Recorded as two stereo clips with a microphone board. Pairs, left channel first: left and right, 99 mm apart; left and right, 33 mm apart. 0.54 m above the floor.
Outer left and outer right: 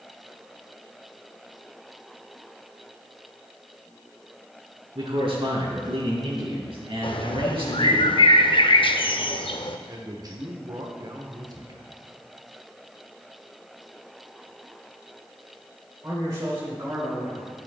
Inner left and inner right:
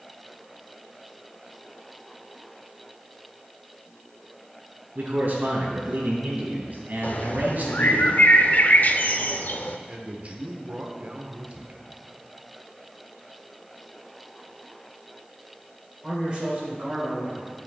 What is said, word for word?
We corresponded with leading Indians and arranged to meet with them. And the Jew brought down his man. Arm yourselves with guard armor.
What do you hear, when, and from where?
5.0 s a man speaking: 60° right (ahead or behind), 3 m
7.0 s a bird: 60° left (ahead or behind), 0.6 m
9.9 s a man speaking: 40° right (ahead or behind), 1.3 m
16.0 s a man speaking: 35° right (ahead or behind), 2 m